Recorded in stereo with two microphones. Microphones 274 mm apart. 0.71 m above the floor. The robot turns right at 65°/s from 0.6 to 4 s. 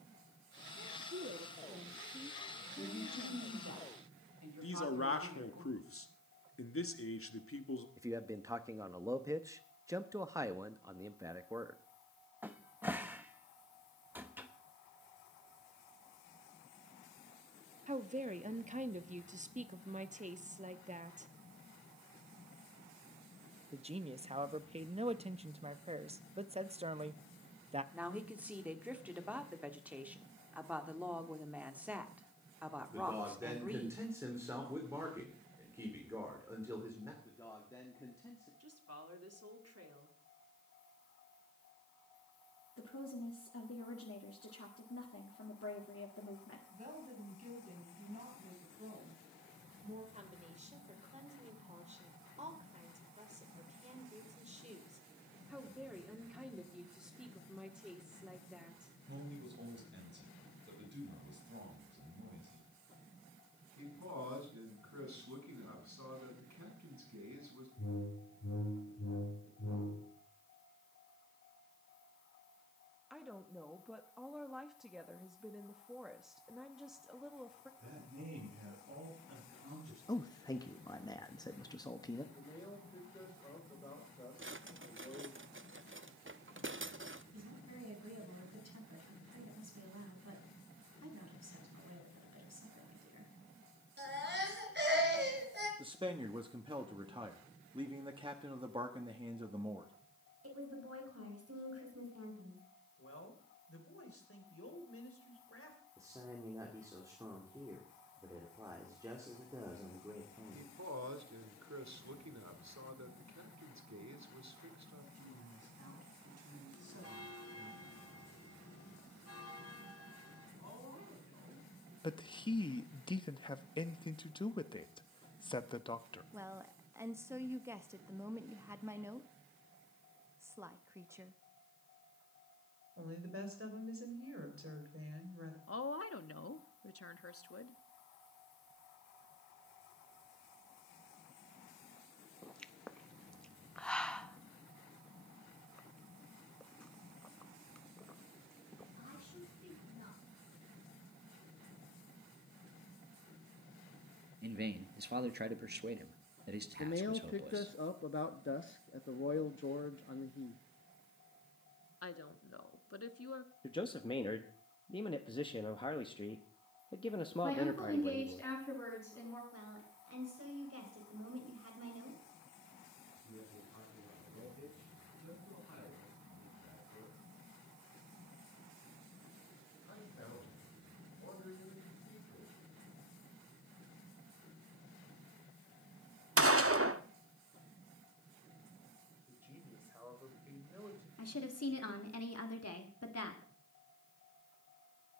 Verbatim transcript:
These are rational proofs. In this age, the people's... If you have been talking on a low pitch, jump to a high one on the emphatic word. How very unkind of you to speak of my tastes like that. The genius, however, paid no attention to my prayers, but said sternly that... Now he could see they drifted about the vegetation, about the log where the man sat, about the rocks dog then and contents himself with barking and keeping guard until his ma- The dog then contents himself. Just follow this old trail. The prosiness of the originators detracted nothing from the bravery of the movement. Velvet and gilding do not make a throne. More combination for cleansing and polishing all kinds of russet or tan boots and shoes. How very unkind of you to speak of my tastes like that. Normally was almost empty, but the Duma was thronged and noisy. He paused, and Chris, looking up, saw that the captain's gaze was... I don't know, but all our life together has been in the forest, and I'm just a little afraid. That name had all unconscious. Oh, thank you, my man, said Mister Saltina. The male picked us up about dusk. He's not very agreeable or good tempered. I'm afraid it must be allowed, but I'm not upset to go away with a bit of supper, my dear. The Spaniard was compelled to retire, leaving the captain of the bark in the hands of the Moor. It was the boy choir singing Christmas anthems. Well, the boys think the old minister's craft. The sign may not be so strong here, but it applies just as it does on the great plain. He paused, and Chris, looking up, saw that the captain's gaze was fixed on Julian's out between the seven. All right. But he didn't have anything to do with it, said the doctor. Well, and so you guessed it the moment you had my note? Sly creature. Only the best of them is in here, observed Van. Rather. Oh, I don't know, returned Hurstwood. I should think not. In vain, his father tried to persuade him that his task was hopeless. The mail picked us up about dusk at the Royal George on the Heath. I don't know, but if you are... Sir Joseph Maynard, the eminent physician of Harley Street, had given a small dinner party. My uncle engaged afterwards in more... Well, and so you guessed it the moment you had my note? I should have seen it on any other day, but that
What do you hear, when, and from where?
0.8 s a woman speaking: 110° right, 1.5 m; by 3.8 s 85° left, 1.5 m
2.8 s a woman speaking: 160° right, 3 m; by 5.6 s 80° right, 3 m
4.6 s a man speaking: 50° left (ahead or behind), 1.3 m
8.0 s a man speaking: 10° right (ahead or behind), 0.8 m
12.4 s a cupboard door: 5° right (ahead or behind), 1.0 m
17.9 s a woman speaking: 25° right (ahead or behind), 0.9 m
23.7 s a man speaking: 25° right (ahead or behind), 0.5 m
27.9 s a woman speaking: 5° right (ahead or behind), 1.4 m
32.9 s a man speaking: 10° right (ahead or behind), 2.5 m
37.2 s a man speaking: 10° left (ahead or behind), 1.9 m
38.6 s a woman speaking: 60° right (ahead or behind), 2.5 m
42.8 s a woman speaking: 50° left (ahead or behind), 1.8 m
46.7 s a woman speaking: 30° right (ahead or behind), 5.5 m
50.1 s a woman speaking: 25° right (ahead or behind), 2.5 m
55.5 s a woman speaking: 5° right (ahead or behind), 1.6 m
59.1 s a man speaking: 40° right (ahead or behind), 4 m
63.8 s a man speaking: 80° right, 7 m
67.8 s a whoosh: 75° left (ahead or behind), 2.5 m
73.1 s a woman speaking: centre (ahead or behind), 0.9 m
77.8 s a man speaking: 50° right (ahead or behind), 7.5 m
80.1 s a man speaking: 15° left (ahead or behind), 0.9 m
82.3 s a man speaking: 15° left (ahead or behind), 3 m
84.4 s a drawer: 45° right (ahead or behind), 0.5 m
87.3 s a woman speaking: 65° right (ahead or behind), 5 m
94.0 s a baby crying: 40° right (ahead or behind), 3.5 m
95.8 s a man speaking: 20° right (ahead or behind), 1.1 m
100.4 s a woman speaking: 60° right (ahead or behind), 4 m
103.0 s a man speaking: 55° left (ahead or behind), 3.5 m
106.0 s a man speaking: 10° right (ahead or behind), 2 m
110.5 s a man speaking: 70° right (ahead or behind), 2.0 m
115.2 s a man speaking: 60° right (ahead or behind), 5 m
116.7 s a bell: 55° left (ahead or behind), 1.9 m
120.6 s a woman speaking: 75° right (ahead or behind), 6.5 m
122.0 s a man speaking: 15° left (ahead or behind), 0.7 m
126.3 s a woman speaking: 10° right (ahead or behind), 0.9 m
133.0 s a woman speaking: 50° right (ahead or behind), 3.5 m
135.7 s a woman speaking: 55° left (ahead or behind), 0.8 m
142.4 s a pop: 5° left (ahead or behind), 0.7 m
149.0 s a woman speaking: 30° right (ahead or behind), 8 m
154.4 s a man speaking: 35° right (ahead or behind), 0.9 m
156.8 s a man speaking: 45° left (ahead or behind), 0.6 m
162.0 s a woman speaking: 55° left (ahead or behind), 1.0 m
163.6 s a man speaking: 15° left (ahead or behind), 0.9 m
167.4 s a woman speaking: 10° left (ahead or behind), 7 m
169.5 s a woman speaking: 55° right (ahead or behind), 3.5 m
173.2 s a man speaking: 70° right (ahead or behind), 5.5 m
179.8 s a man speaking: 45° left (ahead or behind), 4 m
186.4 s a gunshot: 55° right (ahead or behind), 0.7 m
189.3 s a man speaking: 5° right (ahead or behind), 3 m
191.2 s a woman speaking: 60° left (ahead or behind), 1.6 m